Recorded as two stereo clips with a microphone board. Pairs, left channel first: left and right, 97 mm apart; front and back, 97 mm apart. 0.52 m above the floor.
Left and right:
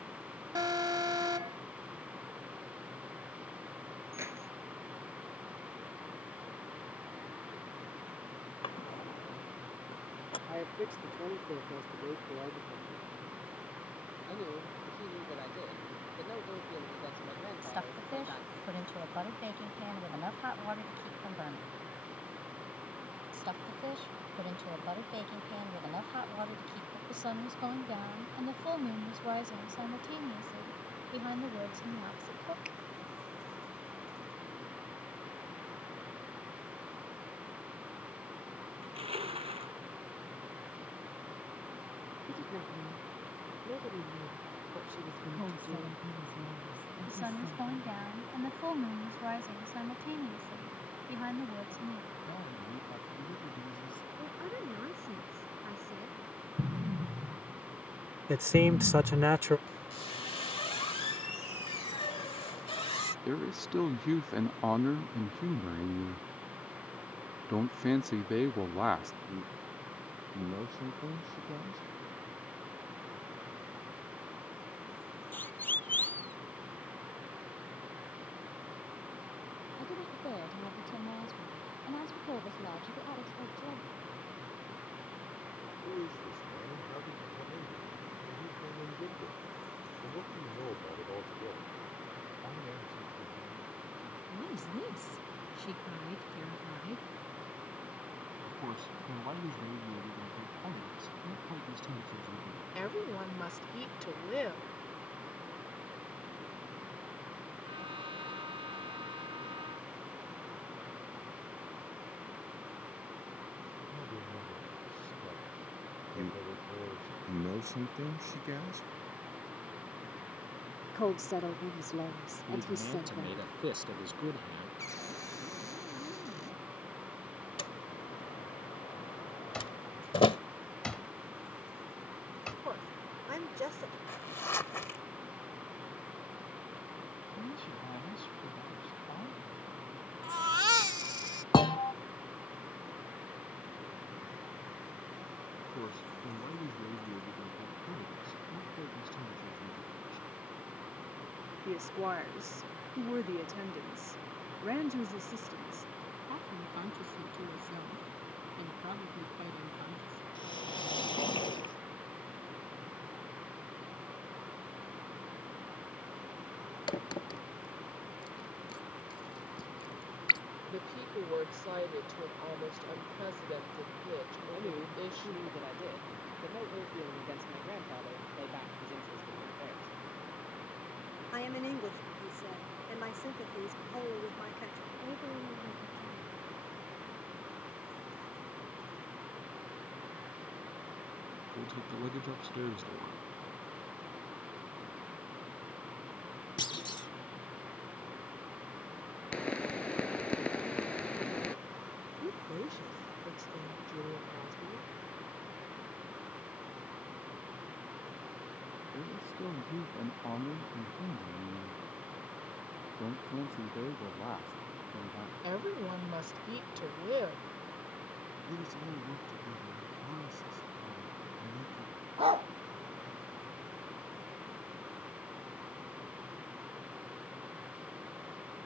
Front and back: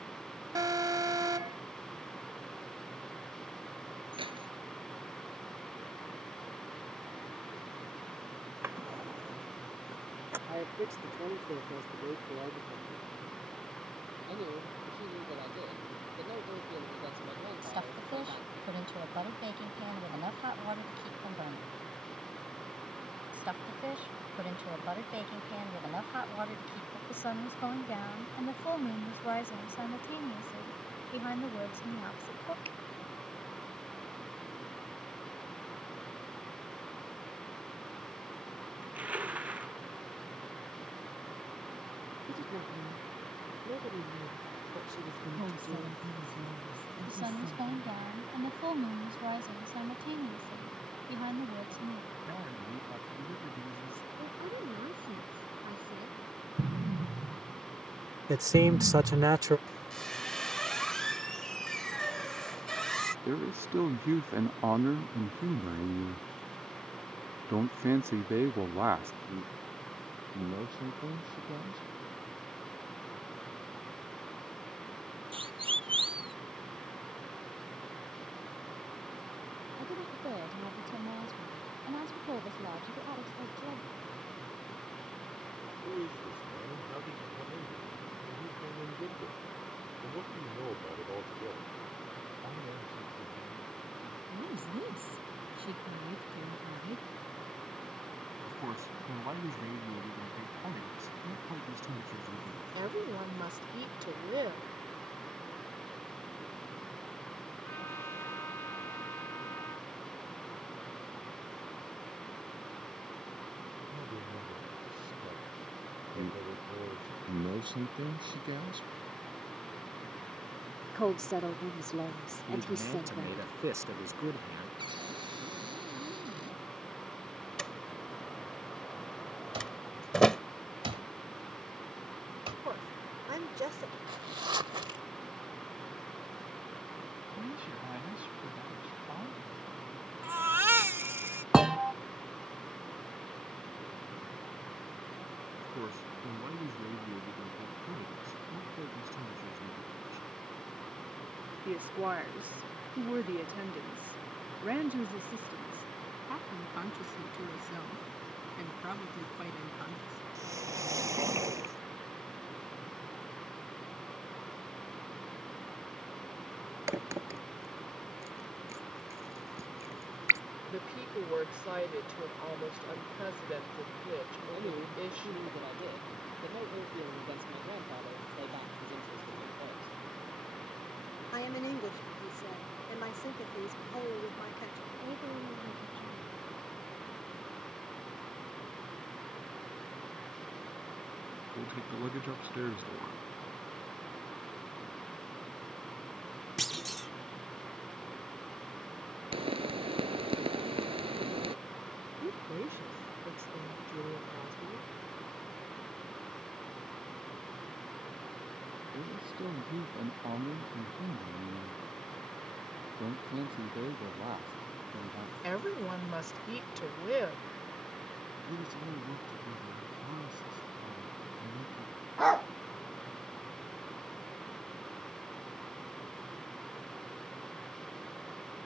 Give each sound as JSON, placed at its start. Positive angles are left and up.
{"t": 0.6, "sound": "an alarm", "azimuth_deg": -135}
{"t": 4.1, "sound": "keys jangling", "azimuth_deg": -155}
{"t": 8.6, "sound": "a drawer", "azimuth_deg": 115}
{"t": 10.5, "sound": "a man speaking", "azimuth_deg": -150}
{"t": 14.3, "sound": "a man speaking", "azimuth_deg": 165}
{"t": 17.6, "sound": "a woman speaking", "azimuth_deg": -160}
{"t": 23.3, "sound": "a woman speaking", "azimuth_deg": -105}
{"t": 27.1, "sound": "a woman speaking", "azimuth_deg": -65}
{"t": 32.6, "sound": "a finger snap", "azimuth_deg": -170}
{"t": 38.8, "sound": "crushing", "azimuth_deg": -105}
{"t": 42.3, "sound": "a woman speaking", "azimuth_deg": -155}
{"t": 45.3, "sound": "a woman speaking", "azimuth_deg": -160}
{"t": 47.1, "sound": "a woman speaking", "azimuth_deg": -160}
{"t": 52.1, "sound": "a man speaking", "azimuth_deg": 115}
{"t": 54.2, "sound": "a woman speaking", "azimuth_deg": -150}
{"t": 56.6, "sound": "an explosion", "azimuth_deg": -135}
{"t": 58.3, "sound": "a man speaking", "azimuth_deg": -145}
{"t": 59.7, "sound": "a squeak", "azimuth_deg": 85}
{"t": 63.2, "sound": "a man speaking", "azimuth_deg": -175}
{"t": 69.3, "sound": "a man speaking", "azimuth_deg": -140}
{"t": 75.3, "sound": "a siren", "azimuth_deg": 160}
{"t": 79.8, "sound": "a woman speaking", "azimuth_deg": 135}
{"t": 85.8, "sound": "a man speaking", "azimuth_deg": 110}
{"t": 92.4, "sound": "a man speaking", "azimuth_deg": -170}
{"t": 94.3, "sound": "a woman speaking", "azimuth_deg": 175}
{"t": 98.5, "sound": "a man speaking", "azimuth_deg": -125}
{"t": 102.8, "sound": "a woman speaking", "azimuth_deg": 170}
{"t": 107.6, "sound": "a trumpet", "azimuth_deg": -65}
{"t": 113.9, "sound": "a man speaking", "azimuth_deg": 165}
{"t": 116.1, "sound": "a man speaking", "azimuth_deg": -145}
{"t": 120.9, "sound": "a woman speaking", "azimuth_deg": 80}
{"t": 122.5, "sound": "a man speaking", "azimuth_deg": -120}
{"t": 124.8, "sound": "a cupboard door", "azimuth_deg": 150}
{"t": 127.6, "sound": "a door slam", "azimuth_deg": 85}
{"t": 129.5, "sound": "an alarm clock", "azimuth_deg": 170}
{"t": 132.7, "sound": "a woman speaking", "azimuth_deg": -140}
{"t": 134.1, "sound": "a zipper", "azimuth_deg": 150}
{"t": 137.4, "sound": "a man speaking", "azimuth_deg": 105}
{"t": 140.2, "sound": "a baby crying", "azimuth_deg": -120}
{"t": 141.5, "sound": "a thud", "azimuth_deg": 100}
{"t": 145.6, "sound": "a man speaking", "azimuth_deg": 125}
{"t": 151.7, "sound": "a woman speaking", "azimuth_deg": -125}
{"t": 156.3, "sound": "a woman speaking", "azimuth_deg": -95}
{"t": 160.3, "sound": "a whoosh", "azimuth_deg": 125}
{"t": 166.9, "sound": "a crack", "azimuth_deg": 125}
{"t": 170.7, "sound": "a woman speaking", "azimuth_deg": -105}
{"t": 174.5, "sound": "a man speaking", "azimuth_deg": -160}
{"t": 181.3, "sound": "a woman speaking", "azimuth_deg": 35}
{"t": 185.0, "sound": "a woman speaking", "azimuth_deg": -155}
{"t": 191.5, "sound": "a man speaking", "azimuth_deg": -105}
{"t": 196.6, "sound": "a clunk", "azimuth_deg": 90}
{"t": 199.3, "sound": "a pop", "azimuth_deg": 165}
{"t": 202.2, "sound": "a woman speaking", "azimuth_deg": -125}
{"t": 208.9, "sound": "a man speaking", "azimuth_deg": 155}
{"t": 215.4, "sound": "a woman speaking", "azimuth_deg": -85}
{"t": 218.5, "sound": "a man speaking", "azimuth_deg": -140}
{"t": 222.2, "sound": "a dog barking", "azimuth_deg": -85}